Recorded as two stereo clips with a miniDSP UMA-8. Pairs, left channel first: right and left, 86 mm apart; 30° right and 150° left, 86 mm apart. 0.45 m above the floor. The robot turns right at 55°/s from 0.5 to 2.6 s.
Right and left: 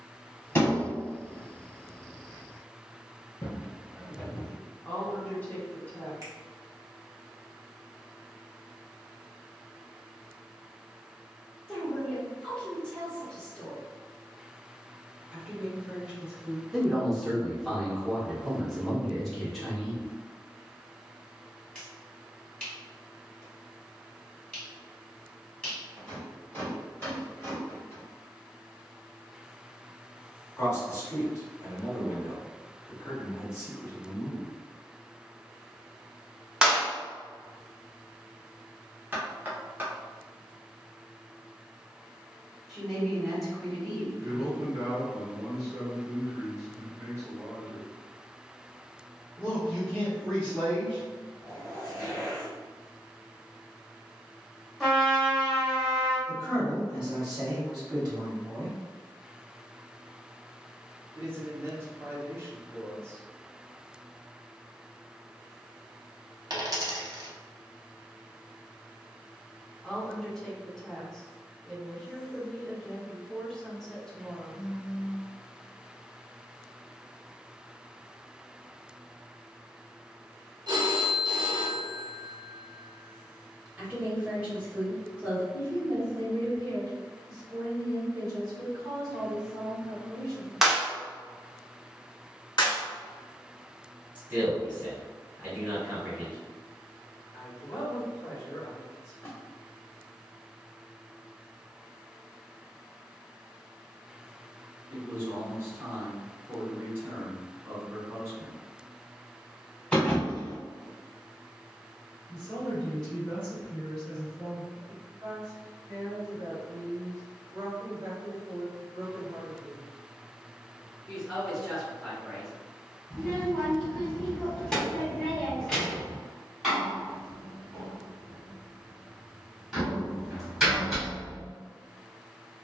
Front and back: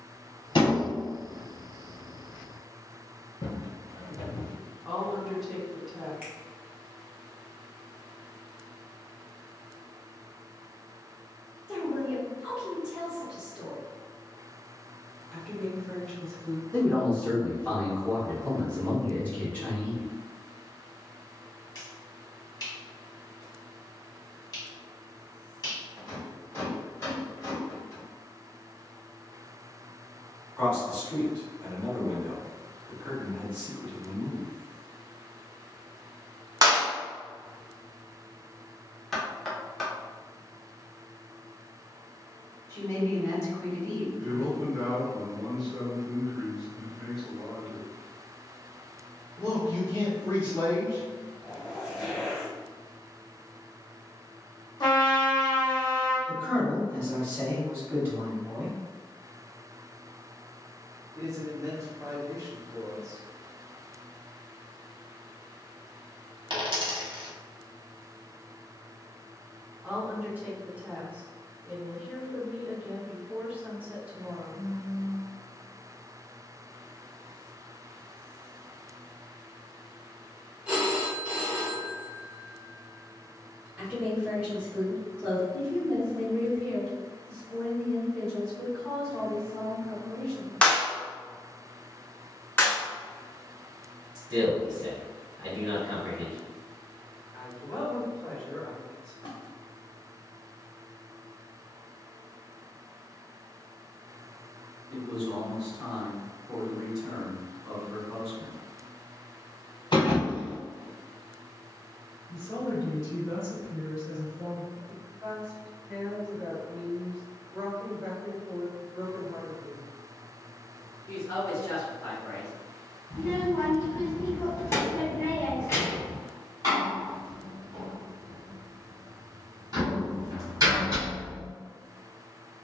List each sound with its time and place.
0.6 s a thud: 30° right, 1.2 m; by 0.9 s 10° right, 1.2 m
3.4 s footsteps: 50° right, 0.6 m; by 4.6 s 10° right, 1.4 m
4.8 s a woman speaking: 125° right, 0.7 m
6.2 s a finger snap: 85° left, 0.9 m
11.7 s a woman speaking: 150° right, 1.1 m
15.3 s a woman speaking: 40° left, 1.2 m
16.7 s a man speaking: 5° right, 0.9 m
21.8 s a finger snap: 15° right, 1.6 m
26.0 s a rattle: 50° right, 1.4 m
30.6 s a man speaking: 80° right, 1.5 m
36.6 s a clap: 165° left, 0.8 m
39.1 s knocking: 55° left, 0.7 m
42.7 s a woman speaking: straight ahead, 1.1 m
44.2 s a man speaking: 60° left, 1.7 m
49.4 s a man speaking: 35° right, 0.8 m
51.4 s a zipper: 60° left, 1.7 m
54.8 s a trumpet: straight ahead, 1.0 m
56.3 s a man speaking: 80° left, 1.4 m
61.1 s a man speaking: 125° left, 0.9 m
66.5 s a dropped coin: 130° left, 0.7 m
69.8 s a woman speaking: 165° right, 0.7 m
74.5 s a phone buzzing: 75° left, 1.8 m
80.7 s a phone ringing: 75° left, 0.7 m
83.8 s a woman speaking: 115° left, 1.2 m
85.5 s a woman speaking: 50° left, 1.3 m
90.6 s a clap: 15° left, 0.7 m
92.6 s a clap: 95° right, 1.0 m
94.2 s a man speaking: 155° left, 1.6 m
97.3 s a man speaking: 105° right, 1.3 m
99.2 s a splash: 25° right, 0.7 m
104.9 s a man speaking: 80° left, 1.4 m
109.9 s a thud: 10° right, 1.3 m
112.3 s a woman speaking: 10° right, 1.7 m
114.9 s a woman speaking: 75° left, 1.4 m
121.1 s a woman speaking: straight ahead, 1.1 m
123.1 s a child speaking: 15° right, 0.8 m
126.6 s a door slam: 175° left, 1.2 m